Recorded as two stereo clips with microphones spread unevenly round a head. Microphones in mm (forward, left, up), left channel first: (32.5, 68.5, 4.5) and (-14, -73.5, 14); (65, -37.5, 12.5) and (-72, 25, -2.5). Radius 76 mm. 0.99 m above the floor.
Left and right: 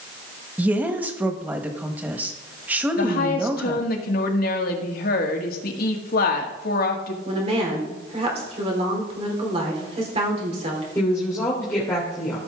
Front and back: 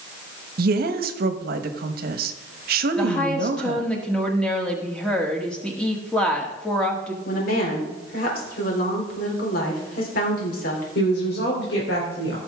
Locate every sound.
0.6 s a woman speaking: 170° left, 1.1 m
3.0 s a woman speaking: 60° left, 1.6 m
7.2 s a woman speaking: 55° right, 3.5 m
10.9 s a woman speaking: 5° right, 3 m